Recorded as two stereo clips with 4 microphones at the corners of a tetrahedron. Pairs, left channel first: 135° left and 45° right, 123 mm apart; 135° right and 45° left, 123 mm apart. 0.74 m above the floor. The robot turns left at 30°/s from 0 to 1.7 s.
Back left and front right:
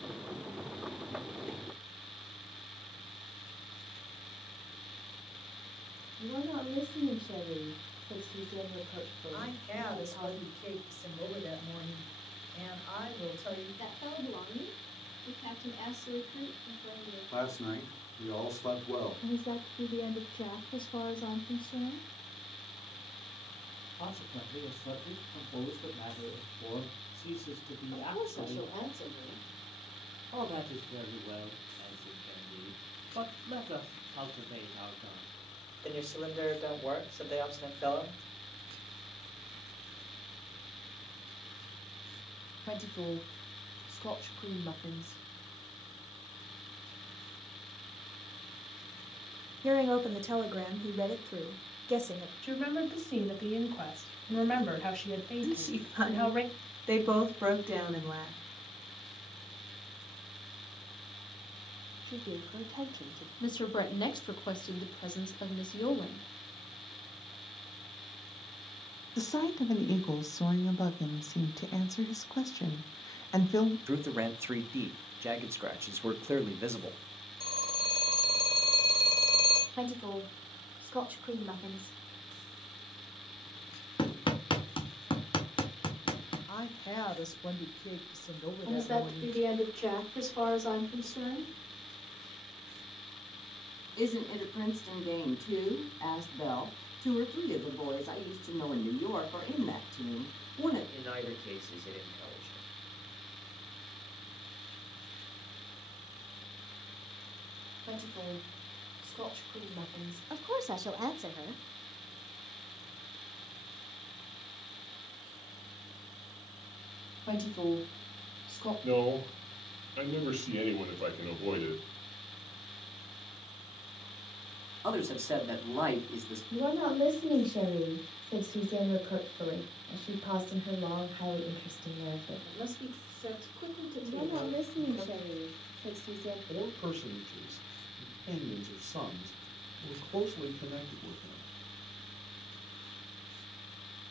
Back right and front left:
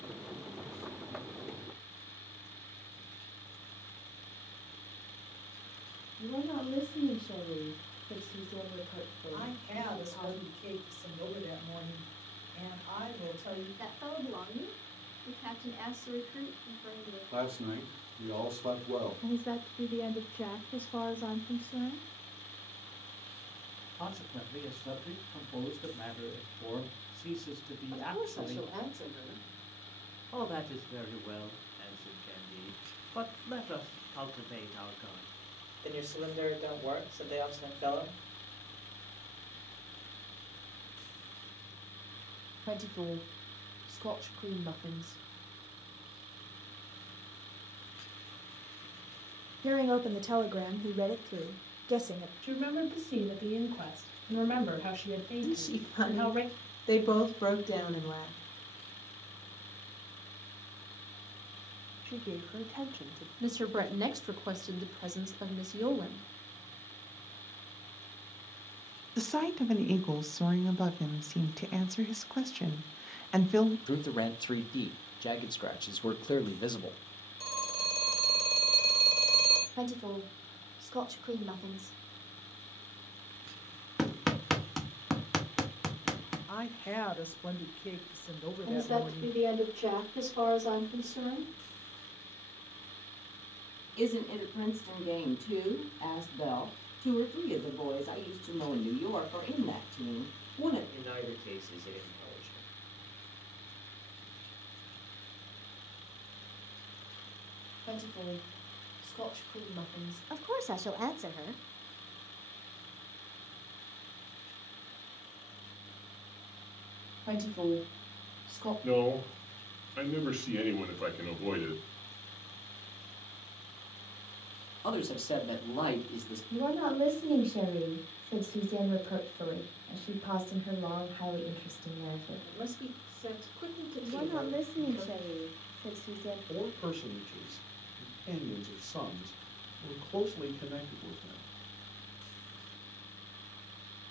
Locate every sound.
6.2 s a woman speaking: 90° right, 1.3 m
9.3 s a woman speaking: 50° left, 3 m
13.8 s a woman speaking: 115° left, 2 m
17.3 s a man speaking: 75° left, 1.6 m
19.2 s a woman speaking: 155° left, 0.5 m
24.0 s a man speaking: 140° left, 1.5 m
27.9 s a woman speaking: 110° left, 2 m
30.3 s a man speaking: 50° right, 0.9 m
35.8 s a man speaking: 50° left, 2.5 m
42.7 s a woman speaking: 85° left, 0.6 m
49.6 s a woman speaking: 10° left, 0.5 m
52.4 s a woman speaking: 50° left, 3 m
55.4 s a woman speaking: 105° right, 1.2 m
62.0 s a woman speaking: 20° right, 0.6 m
63.4 s a woman speaking: 95° left, 0.7 m
69.2 s a woman speaking: 140° left, 0.5 m
73.9 s a man speaking: 100° right, 0.5 m
77.4 s a phone ringing: 80° left, 2.0 m
79.8 s a woman speaking: 20° left, 1.1 m
84.0 s hammering: 135° left, 0.8 m
86.5 s a woman speaking: 160° left, 0.6 m
88.7 s a woman speaking: 50° left, 2.5 m
94.0 s a woman speaking: 160° right, 1.2 m
100.9 s a man speaking: 40° left, 2.5 m
107.9 s a woman speaking: 85° right, 1.8 m
110.3 s a woman speaking: 10° right, 0.5 m
117.3 s a woman speaking: 95° left, 1.6 m
118.8 s a man speaking: 35° right, 1.8 m
124.8 s a man speaking: 105° right, 1.4 m
126.5 s a woman speaking: 5° left, 1.9 m
132.4 s a woman speaking: straight ahead, 1.9 m
134.0 s a woman speaking: 25° right, 0.9 m
136.5 s a man speaking: 40° right, 2.5 m